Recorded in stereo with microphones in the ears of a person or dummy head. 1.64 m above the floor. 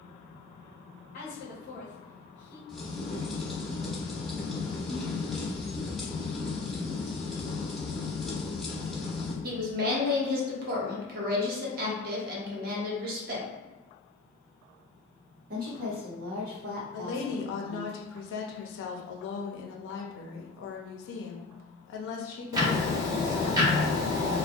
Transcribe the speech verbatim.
As for the fourth, he... He was manly in his deportment, courageous and active, and commanded respect. Then she placed a large flat... A lady ought not to present herself alone in a library or a museum unless she...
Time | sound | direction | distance
1.1 | a woman speaking | 45° left (ahead or behind) | 0.8 m
2.7 | a crack | centre (ahead or behind) | 0.8 m
9.4 | a woman speaking | 60° right (ahead or behind) | 0.9 m
15.5 | a woman speaking | 45° right (ahead or behind) | 0.6 m
16.9 | a woman speaking | 80° left | 0.7 m
22.5 | ticking | 25° right (ahead or behind) | 0.8 m